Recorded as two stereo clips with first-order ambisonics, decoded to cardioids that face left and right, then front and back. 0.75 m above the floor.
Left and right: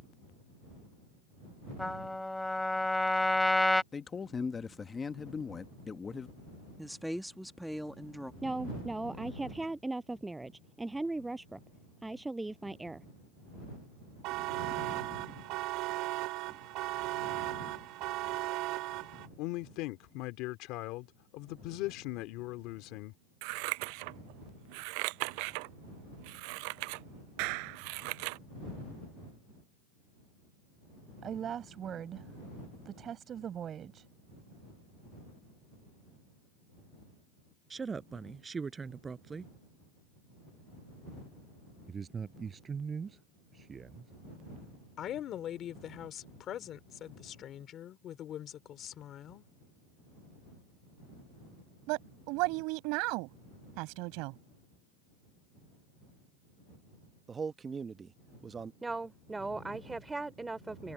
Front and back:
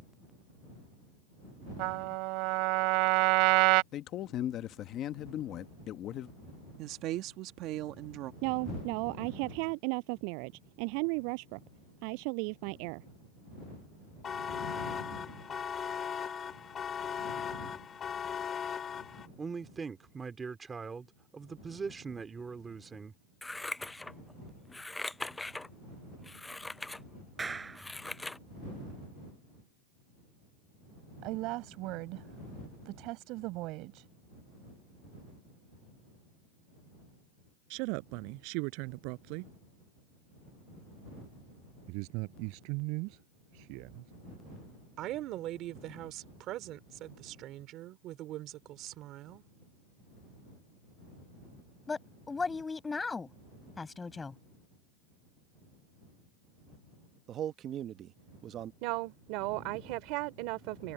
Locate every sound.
1.8 s a trumpet: 175° left
3.9 s a man speaking: 25° left
6.8 s a woman speaking: straight behind
8.4 s a woman speaking: 175° right
14.2 s a buzzer: 65° right
19.4 s a man speaking: 110° left
23.4 s scissors: 85° right
27.4 s a clap: 105° right
31.2 s a woman speaking: 150° right
37.7 s a woman speaking: 165° right
41.9 s a man speaking: 160° right
45.0 s a woman speaking: 140° left
51.9 s a woman speaking: 75° right
57.3 s a man speaking: 150° right
58.8 s a woman speaking: 170° right